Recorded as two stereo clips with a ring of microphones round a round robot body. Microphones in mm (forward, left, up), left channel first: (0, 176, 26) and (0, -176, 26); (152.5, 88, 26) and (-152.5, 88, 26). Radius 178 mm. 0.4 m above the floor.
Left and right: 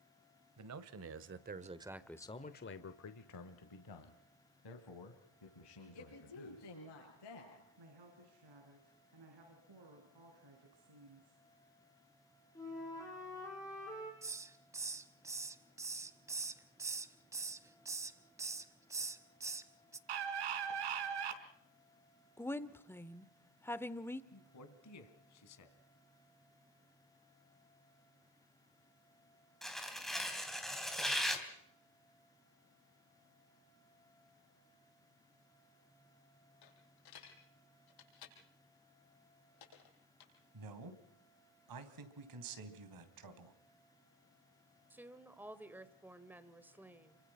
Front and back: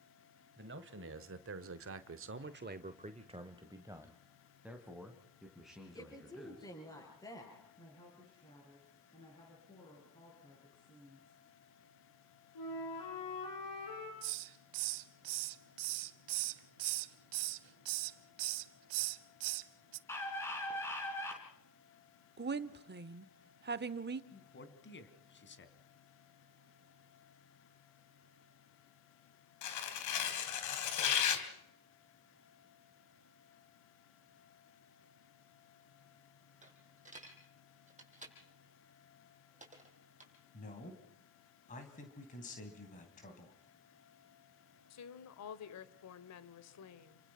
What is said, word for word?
The notion is that there's exactly so much labor predetermined to be done. Therefore, if machines are introduced... If it's anything like that... My help is shattered, and I have a horror of all kinds of scenes. Gwynplaine, having reached... Poor dear, she said. No, I think we can save you that trouble. Soon all the earthborn men were slain,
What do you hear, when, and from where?
0.6 s a man speaking: 125° right, 1.9 m; by 6.8 s 90° left, 4.5 m
6.0 s a woman speaking: 75° left, 8 m
7.8 s a woman speaking: 75° right, 4.5 m
12.6 s a flute: 10° left, 7.5 m
14.2 s a hiss: 170° right, 0.9 m
20.1 s a scream: 85° right, 3.5 m
22.4 s a woman speaking: 170° left, 0.9 m
24.3 s a man speaking: 50° left, 3 m
29.6 s tearing paper: straight ahead, 3.5 m
36.6 s a dropped coin: 115° left, 5.5 m
40.5 s a man speaking: 65° right, 3 m
44.9 s a woman speaking: 5° right, 1.6 m